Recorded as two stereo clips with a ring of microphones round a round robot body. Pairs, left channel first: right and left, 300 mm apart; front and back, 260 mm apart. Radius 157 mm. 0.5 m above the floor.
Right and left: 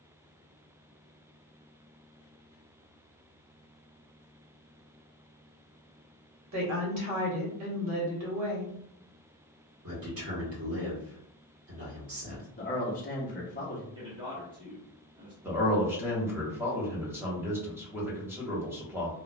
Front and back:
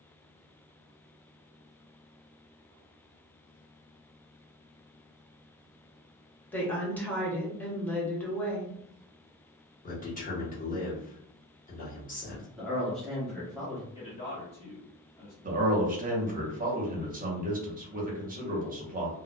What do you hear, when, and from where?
6.5 s a woman speaking: 80° left, 1.3 m
9.8 s a man speaking: 55° left, 1.8 m
12.6 s a man speaking: 85° right, 0.8 m
13.9 s a man speaking: 35° left, 1.1 m
15.4 s a man speaking: 165° left, 1.0 m